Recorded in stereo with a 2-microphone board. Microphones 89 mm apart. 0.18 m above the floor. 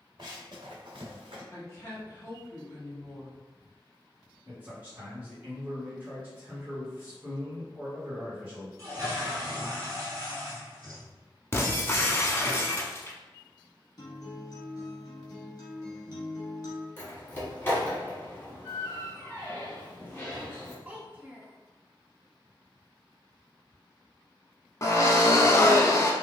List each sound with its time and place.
0.2 s running footsteps: 50° right (ahead or behind), 1.4 m; by 1.4 s 85° right, 1.6 m
1.5 s a woman speaking: 30° left (ahead or behind), 1.5 m
4.5 s a man speaking: 20° right (ahead or behind), 1.4 m
8.8 s a toilet flushing: 40° right (ahead or behind), 1.4 m
11.5 s breaking glass: 30° left (ahead or behind), 0.5 m
14.0 s a guitar: 45° left (ahead or behind), 1.0 m
17.0 s a door slam: 25° left (ahead or behind), 1.1 m
20.9 s a child speaking: 20° right (ahead or behind), 0.6 m
24.8 s a drill: 35° left (ahead or behind), 0.6 m